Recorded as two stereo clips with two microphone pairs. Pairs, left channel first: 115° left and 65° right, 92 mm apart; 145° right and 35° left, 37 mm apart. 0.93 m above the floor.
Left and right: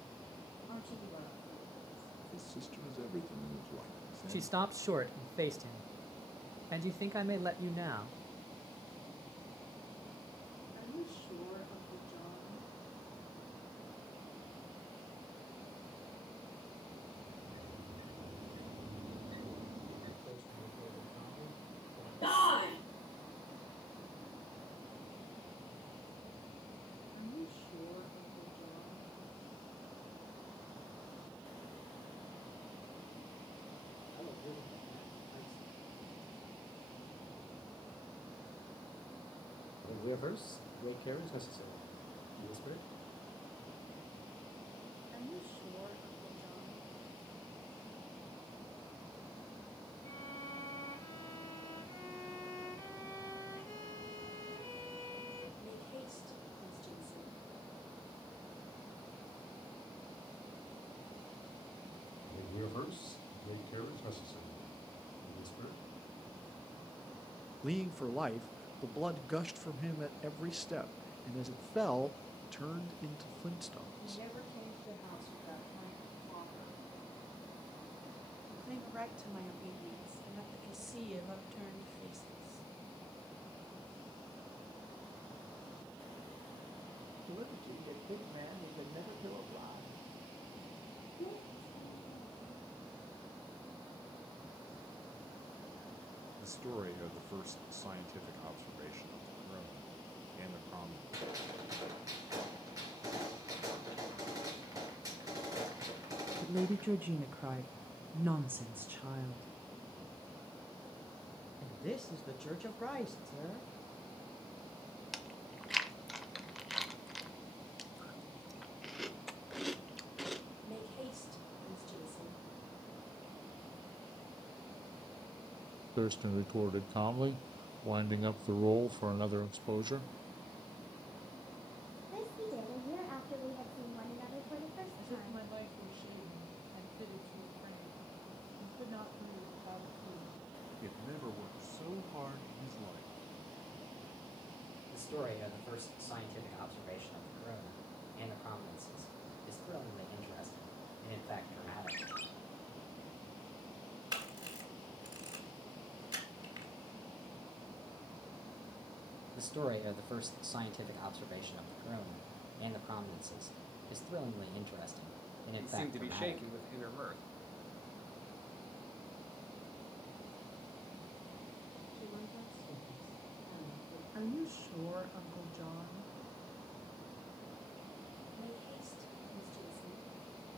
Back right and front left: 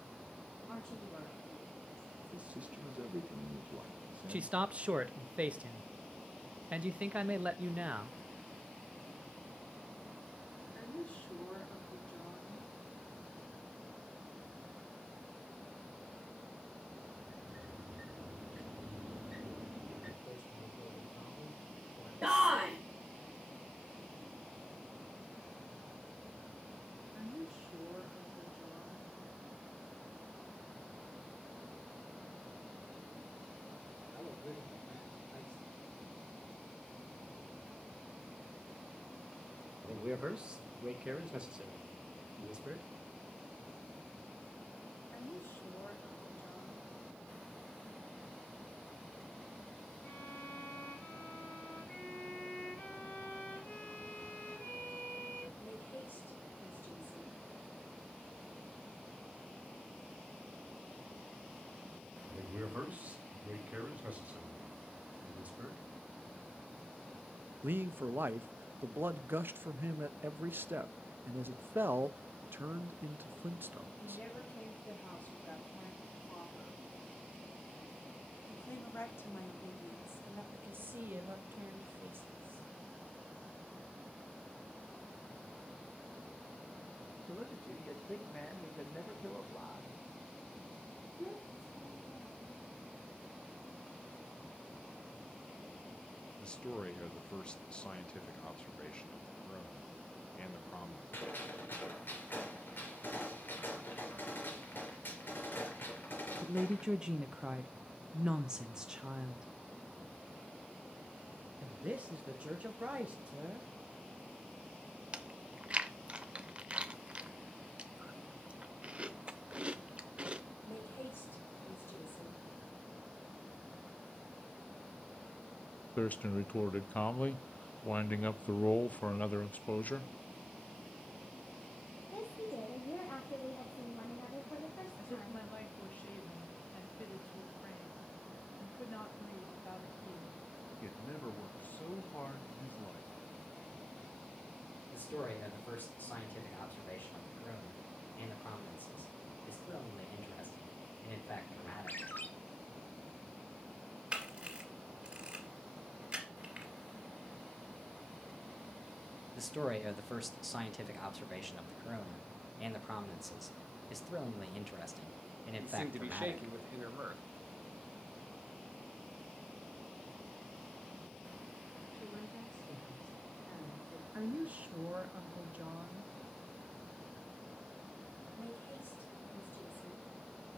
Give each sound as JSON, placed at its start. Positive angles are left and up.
{"t": 0.7, "sound": "a woman speaking", "azimuth_deg": 150, "distance_m": 2.5}
{"t": 2.3, "sound": "a man speaking", "azimuth_deg": 20, "distance_m": 1.1}
{"t": 4.3, "sound": "a man speaking", "azimuth_deg": -15, "distance_m": 0.6}
{"t": 10.8, "sound": "a woman speaking", "azimuth_deg": 160, "distance_m": 3.0}
{"t": 17.1, "sound": "a sliding door", "azimuth_deg": -40, "distance_m": 0.7}
{"t": 20.2, "sound": "a man speaking", "azimuth_deg": -140, "distance_m": 4.0}
{"t": 22.2, "sound": "a shout", "azimuth_deg": 100, "distance_m": 1.6}
{"t": 27.1, "sound": "a woman speaking", "azimuth_deg": 115, "distance_m": 1.6}
{"t": 34.1, "sound": "a man speaking", "azimuth_deg": 155, "distance_m": 3.0}
{"t": 39.8, "sound": "a man speaking", "azimuth_deg": 95, "distance_m": 1.4}
{"t": 45.1, "sound": "a woman speaking", "azimuth_deg": -135, "distance_m": 1.9}
{"t": 50.0, "sound": "a violin", "azimuth_deg": 175, "distance_m": 4.5}
{"t": 55.6, "sound": "a woman speaking", "azimuth_deg": -155, "distance_m": 4.0}
{"t": 62.3, "sound": "a man speaking", "azimuth_deg": 80, "distance_m": 2.0}
{"t": 67.6, "sound": "a man speaking", "azimuth_deg": 20, "distance_m": 0.6}
{"t": 74.0, "sound": "a woman speaking", "azimuth_deg": -175, "distance_m": 4.0}
{"t": 78.5, "sound": "a woman speaking", "azimuth_deg": -145, "distance_m": 1.7}
{"t": 80.5, "sound": "a woman speaking", "azimuth_deg": 20, "distance_m": 1.6}
{"t": 87.3, "sound": "a man speaking", "azimuth_deg": -75, "distance_m": 1.0}
{"t": 91.2, "sound": "a child speaking", "azimuth_deg": 135, "distance_m": 1.1}
{"t": 96.4, "sound": "a man speaking", "azimuth_deg": -95, "distance_m": 0.7}
{"t": 101.1, "sound": "a gunshot", "azimuth_deg": -120, "distance_m": 3.5}
{"t": 106.4, "sound": "a woman speaking", "azimuth_deg": -15, "distance_m": 0.6}
{"t": 111.6, "sound": "a man speaking", "azimuth_deg": 30, "distance_m": 0.9}
{"t": 115.1, "sound": "chewing", "azimuth_deg": 20, "distance_m": 0.7}
{"t": 120.6, "sound": "a woman speaking", "azimuth_deg": -155, "distance_m": 3.5}
{"t": 126.0, "sound": "a man speaking", "azimuth_deg": -95, "distance_m": 0.5}
{"t": 132.1, "sound": "a woman speaking", "azimuth_deg": -150, "distance_m": 1.8}
{"t": 135.0, "sound": "a woman speaking", "azimuth_deg": -100, "distance_m": 1.6}
{"t": 140.8, "sound": "a man speaking", "azimuth_deg": -115, "distance_m": 1.1}
{"t": 144.9, "sound": "a man speaking", "azimuth_deg": -175, "distance_m": 3.5}
{"t": 151.9, "sound": "a ringtone", "azimuth_deg": -175, "distance_m": 1.0}
{"t": 154.1, "sound": "a camera shutter", "azimuth_deg": -25, "distance_m": 2.0}
{"t": 159.3, "sound": "a man speaking", "azimuth_deg": -55, "distance_m": 1.0}
{"t": 165.6, "sound": "a man speaking", "azimuth_deg": 0, "distance_m": 1.0}
{"t": 171.9, "sound": "a woman speaking", "azimuth_deg": 145, "distance_m": 3.0}
{"t": 174.1, "sound": "a woman speaking", "azimuth_deg": -10, "distance_m": 1.3}
{"t": 178.3, "sound": "a woman speaking", "azimuth_deg": -125, "distance_m": 4.5}